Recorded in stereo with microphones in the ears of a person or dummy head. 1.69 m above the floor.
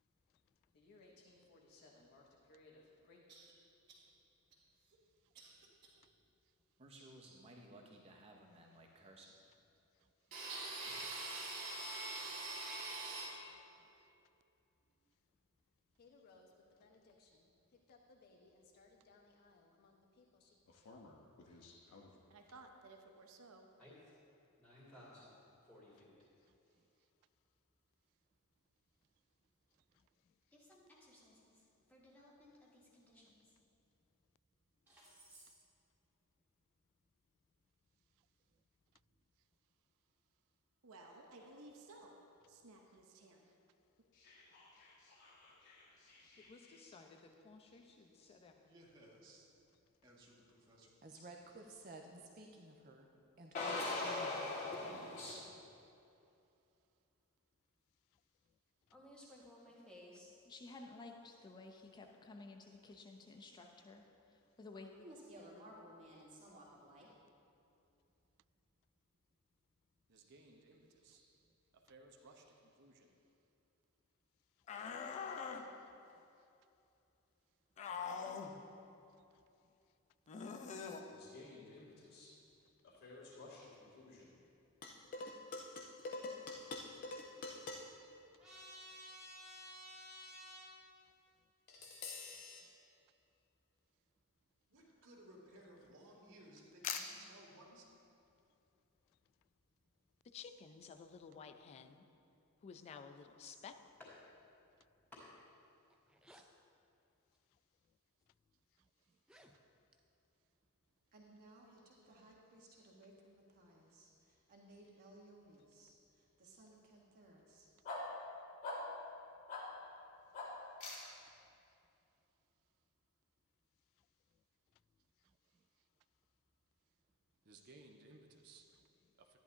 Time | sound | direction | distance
0.7 | a man speaking | 55° left (ahead or behind) | 1.6 m
3.3 | a cough | 60° right (ahead or behind) | 1.6 m
6.8 | a man speaking | 35° right (ahead or behind) | 1.1 m
10.3 | a blender | 40° right (ahead or behind) | 2.5 m
16.0 | a woman speaking | 50° left (ahead or behind) | 1.2 m
20.7 | a man speaking | 85° left | 0.9 m
22.3 | a woman speaking | 75° right (ahead or behind) | 1.0 m
23.8 | a man speaking | centre (ahead or behind) | 2.5 m
30.5 | a woman speaking | 10° left (ahead or behind) | 2.5 m
34.9 | keys jangling | 10° right (ahead or behind) | 2.5 m
40.8 | a woman speaking | 75° right (ahead or behind) | 0.9 m
44.1 | whispering | 70° left (ahead or behind) | 1.9 m
46.4 | a woman speaking | 30° left (ahead or behind) | 0.9 m
48.6 | a man speaking | 20° right (ahead or behind) | 1.9 m
51.0 | a woman speaking | 30° right (ahead or behind) | 0.7 m
53.5 | a drill | 25° left (ahead or behind) | 1.3 m
58.9 | a woman speaking | centre (ahead or behind) | 1.6 m
60.5 | a woman speaking | 25° left (ahead or behind) | 0.7 m
65.0 | a woman speaking | 40° right (ahead or behind) | 1.8 m
70.1 | a man speaking | 60° right (ahead or behind) | 1.0 m
74.7 | a shout | 35° left (ahead or behind) | 0.8 m
81.1 | a man speaking | 70° left (ahead or behind) | 2.5 m
84.8 | dishes clattering | 35° left (ahead or behind) | 0.8 m
88.4 | a trumpet | 5° right (ahead or behind) | 3.5 m
91.7 | tapping | 35° left (ahead or behind) | 0.7 m
94.7 | a man speaking | 70° right (ahead or behind) | 2.5 m
96.8 | a camera shutter | 40° left (ahead or behind) | 0.5 m
100.2 | a woman speaking | 35° left (ahead or behind) | 0.5 m
104.0 | chopping | 5° left (ahead or behind) | 2.5 m
105.9 | a zipper | centre (ahead or behind) | 0.5 m
111.1 | a woman speaking | 50° right (ahead or behind) | 1.5 m
117.8 | a dog barking | 45° left (ahead or behind) | 1.9 m
120.8 | a camera shutter | 45° left (ahead or behind) | 3 m
127.5 | a man speaking | 40° right (ahead or behind) | 0.7 m